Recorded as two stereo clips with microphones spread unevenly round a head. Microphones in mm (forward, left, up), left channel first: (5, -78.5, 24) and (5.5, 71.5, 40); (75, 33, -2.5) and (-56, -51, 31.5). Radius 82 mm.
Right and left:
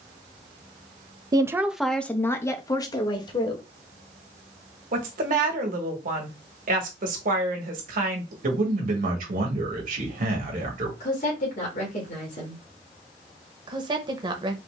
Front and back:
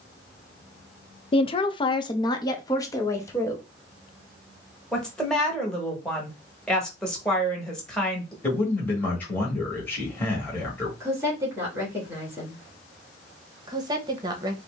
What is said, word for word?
The internal fires had not yet forced their way through. "What's the matter, little one?" asked the squire in his kind... It wouldn't have been much wonder if she had after... Cosette did not recognize him. Cosette did not rec...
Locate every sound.
1.3 s a woman speaking: 30° left, 0.5 m; by 3.6 s 35° right, 1.4 m
4.9 s a woman speaking: 110° left, 1.3 m
8.4 s a man speaking: 100° left, 1.4 m
11.0 s a woman speaking: 70° right, 1.7 m
13.7 s a woman speaking: 145° left, 0.9 m